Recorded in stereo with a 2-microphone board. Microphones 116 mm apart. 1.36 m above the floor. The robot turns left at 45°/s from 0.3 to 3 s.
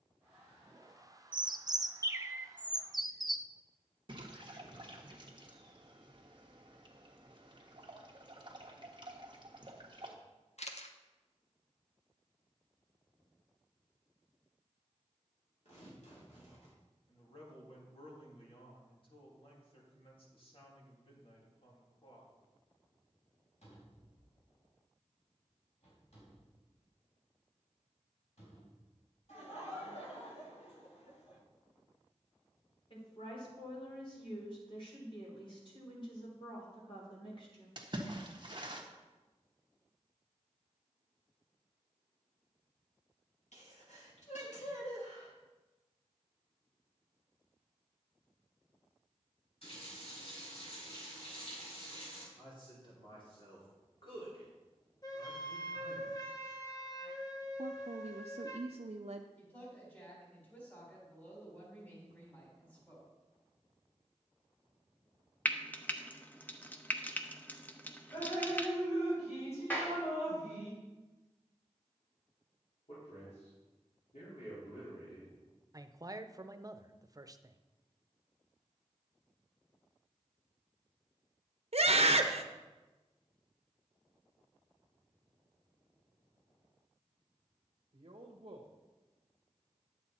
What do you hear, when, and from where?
1.3 s a bird: 105° right, 0.5 m; by 3.5 s straight behind, 0.5 m
4.1 s a splash: 45° right (ahead or behind), 1.3 m
10.6 s a camera shutter: 70° left (ahead or behind), 0.8 m
15.7 s tearing paper: 90° left, 4 m
17.1 s a man speaking: 50° left (ahead or behind), 3 m
23.6 s a cupboard door: 70° left (ahead or behind), 4.5 m
29.3 s laughter: 70° left (ahead or behind), 2.5 m
32.9 s a woman speaking: 45° left (ahead or behind), 3.5 m
37.8 s a splash: 40° right (ahead or behind), 1.3 m
43.5 s a sneeze: 80° left, 3 m
49.6 s a running tap: 55° left (ahead or behind), 5 m
52.4 s a man speaking: 45° left (ahead or behind), 3 m
55.0 s a flute: 35° left (ahead or behind), 1.3 m
57.6 s a woman speaking: 65° right (ahead or behind), 0.5 m
59.4 s a woman speaking: 25° left (ahead or behind), 3.5 m
65.5 s frying: 15° left (ahead or behind), 0.7 m
68.1 s dripping: 70° left (ahead or behind), 4.5 m
69.7 s a clap: 15° left (ahead or behind), 1.9 m
72.9 s a man speaking: 85° left, 4.5 m
75.7 s a man speaking: 30° right (ahead or behind), 0.6 m
81.7 s a scream: 60° right (ahead or behind), 1.0 m
87.9 s a man speaking: 60° right (ahead or behind), 1.3 m